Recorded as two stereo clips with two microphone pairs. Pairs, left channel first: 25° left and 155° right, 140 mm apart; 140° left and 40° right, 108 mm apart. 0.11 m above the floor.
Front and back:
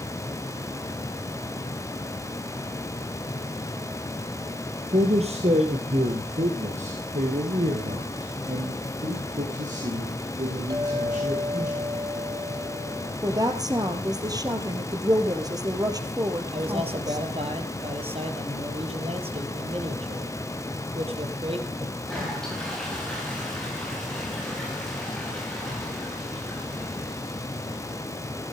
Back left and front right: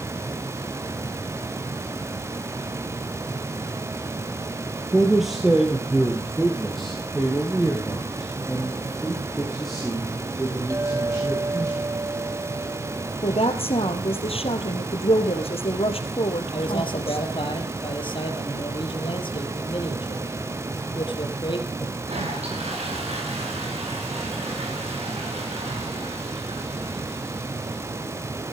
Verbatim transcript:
For the state of your improvements, they will realize and be to see with the international attention. For that sound was the shouting of the drillers as they rushed forward to I was also gratified by the sight of the Norwegian landscape in miniature, which with great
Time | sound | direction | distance
4.9 | a man speaking | 125° right | 2.5 m
10.7 | a clink | 100° right | 2.5 m
13.2 | a woman speaking | 145° left | 2.5 m
16.5 | a man speaking | 165° left | 3 m
22.0 | a toilet flushing | 60° right | 7 m